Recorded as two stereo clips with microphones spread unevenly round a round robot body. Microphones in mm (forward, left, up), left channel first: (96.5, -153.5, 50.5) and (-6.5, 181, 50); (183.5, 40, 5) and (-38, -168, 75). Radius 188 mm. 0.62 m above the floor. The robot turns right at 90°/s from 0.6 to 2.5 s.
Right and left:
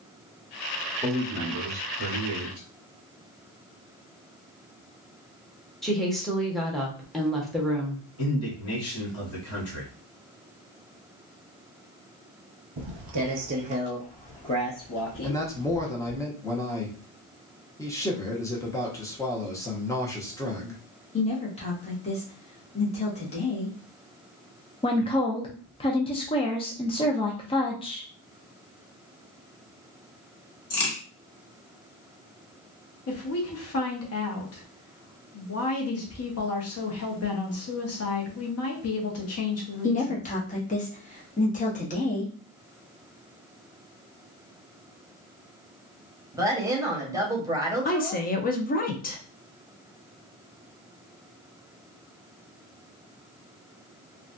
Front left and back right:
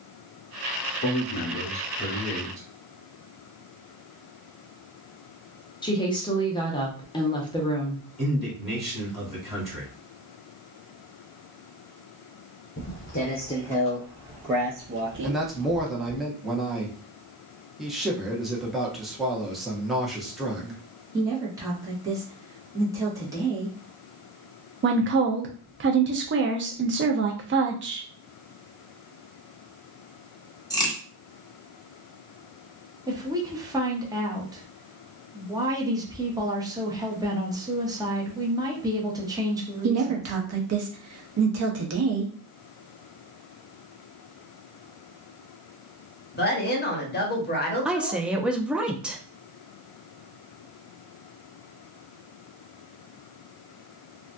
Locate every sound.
1.0 s a man speaking: 30° left, 0.8 m; by 2.6 s 165° left, 0.8 m
5.8 s a woman speaking: 15° left, 1.0 m
8.2 s a man speaking: 40° right, 1.8 m
12.8 s footsteps: 105° left, 0.8 m; by 16.2 s 110° right, 1.3 m
15.2 s a man speaking: 10° right, 0.8 m
21.1 s a woman speaking: 40° right, 1.2 m
24.8 s a woman speaking: 120° right, 0.6 m
30.7 s a crack: 25° right, 1.5 m
33.1 s a woman speaking: 50° right, 1.0 m
39.8 s a woman speaking: 125° right, 0.9 m
46.3 s a woman speaking: 30° left, 1.1 m
47.9 s a woman speaking: 30° right, 0.6 m